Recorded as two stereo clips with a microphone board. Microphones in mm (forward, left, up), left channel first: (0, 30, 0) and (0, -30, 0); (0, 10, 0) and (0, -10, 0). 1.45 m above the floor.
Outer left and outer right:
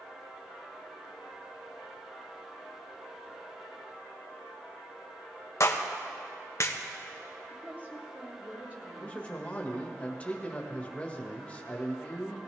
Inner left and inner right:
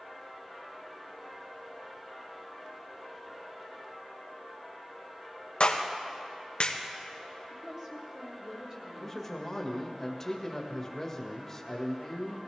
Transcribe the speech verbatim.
Mister Trelawney had taken up his residence at an inn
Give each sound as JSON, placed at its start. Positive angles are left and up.
{"t": 5.6, "sound": "a clap", "side_deg": 50, "distance_m": 1.0}
{"t": 7.5, "sound": "a woman speaking", "side_deg": -30, "distance_m": 3.0}
{"t": 9.0, "sound": "a man speaking", "side_deg": 20, "distance_m": 1.8}